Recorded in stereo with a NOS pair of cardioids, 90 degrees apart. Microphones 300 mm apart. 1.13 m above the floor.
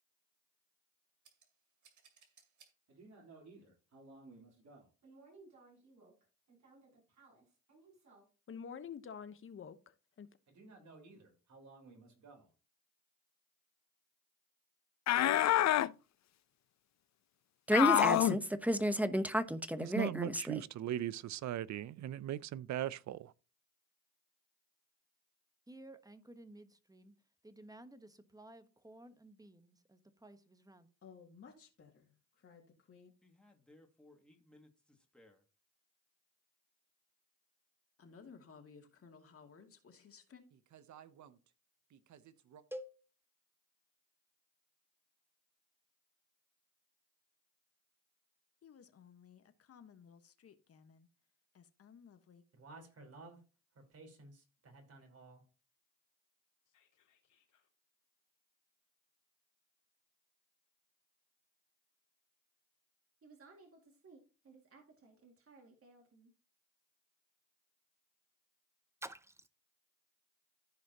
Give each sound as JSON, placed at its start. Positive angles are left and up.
{"t": 1.2, "sound": "scissors", "azimuth_deg": -70, "distance_m": 2.5}
{"t": 2.9, "sound": "a man speaking", "azimuth_deg": -55, "distance_m": 3.5}
{"t": 5.0, "sound": "a woman speaking", "azimuth_deg": -60, "distance_m": 7.5}
{"t": 8.5, "sound": "a woman speaking", "azimuth_deg": 45, "distance_m": 1.1}
{"t": 10.5, "sound": "a man speaking", "azimuth_deg": -60, "distance_m": 4.5}
{"t": 15.1, "sound": "a shout", "azimuth_deg": 60, "distance_m": 0.6}
{"t": 17.7, "sound": "a woman speaking", "azimuth_deg": -5, "distance_m": 1.0}
{"t": 19.8, "sound": "a man speaking", "azimuth_deg": -60, "distance_m": 0.5}
{"t": 25.7, "sound": "a woman speaking", "azimuth_deg": -10, "distance_m": 1.1}
{"t": 31.0, "sound": "a woman speaking", "azimuth_deg": 50, "distance_m": 2.5}
{"t": 33.2, "sound": "a man speaking", "azimuth_deg": 5, "distance_m": 2.0}
{"t": 38.0, "sound": "a woman speaking", "azimuth_deg": 45, "distance_m": 2.5}
{"t": 40.5, "sound": "a woman speaking", "azimuth_deg": -65, "distance_m": 0.9}
{"t": 42.7, "sound": "a cowbell", "azimuth_deg": -5, "distance_m": 0.8}
{"t": 48.6, "sound": "a woman speaking", "azimuth_deg": 50, "distance_m": 1.4}
{"t": 52.5, "sound": "a man speaking", "azimuth_deg": -50, "distance_m": 4.0}
{"t": 56.6, "sound": "whispering", "azimuth_deg": 70, "distance_m": 3.5}
{"t": 63.2, "sound": "a woman speaking", "azimuth_deg": -45, "distance_m": 2.0}
{"t": 69.0, "sound": "a splash", "azimuth_deg": -10, "distance_m": 0.5}